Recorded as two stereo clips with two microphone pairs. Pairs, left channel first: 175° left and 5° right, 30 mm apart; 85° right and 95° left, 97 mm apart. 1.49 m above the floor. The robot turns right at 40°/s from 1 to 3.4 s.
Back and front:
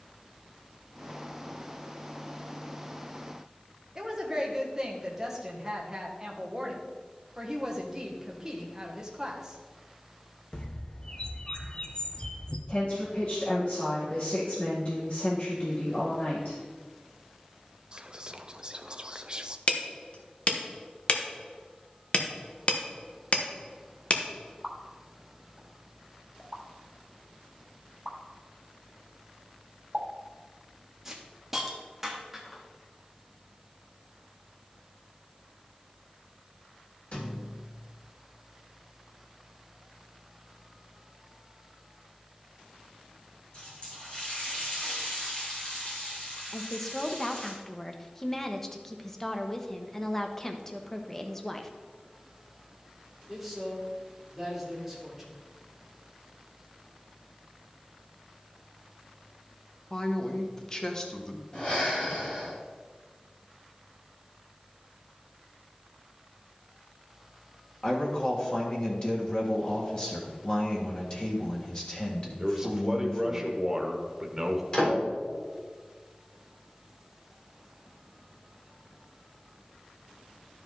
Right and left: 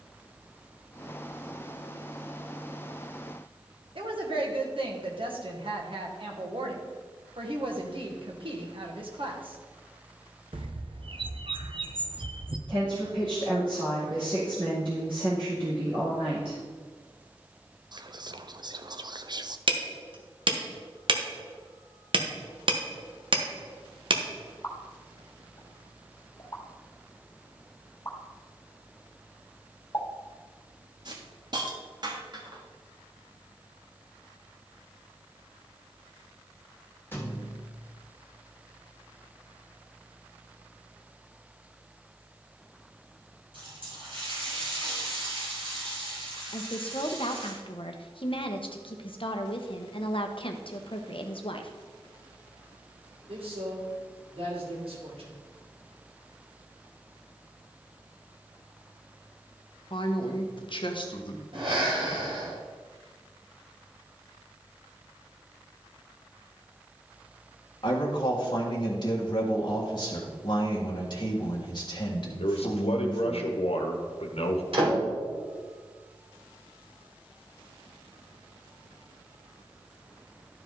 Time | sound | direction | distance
4.0 | a woman speaking | 65° left | 1.5 m
10.5 | a bird | 120° left | 0.7 m
12.7 | a woman speaking | 125° left | 2.5 m
17.9 | whispering | 55° left | 0.5 m
19.7 | hammering | 125° left | 1.1 m
24.6 | a pop | 65° right | 1.3 m
31.1 | a hiss | 70° left | 1.2 m
37.1 | a thud | 150° right | 1.9 m
43.5 | a running tap | 120° left | 3 m
46.5 | a woman speaking | 110° right | 0.9 m
53.3 | a man speaking | 80° left | 2.5 m
59.9 | a man speaking | 120° right | 1.2 m
61.5 | breathing | 120° left | 4 m
67.8 | a man speaking | 130° right | 1.7 m
72.4 | a man speaking | 85° right | 1.3 m
74.7 | a door slam | 115° left | 3 m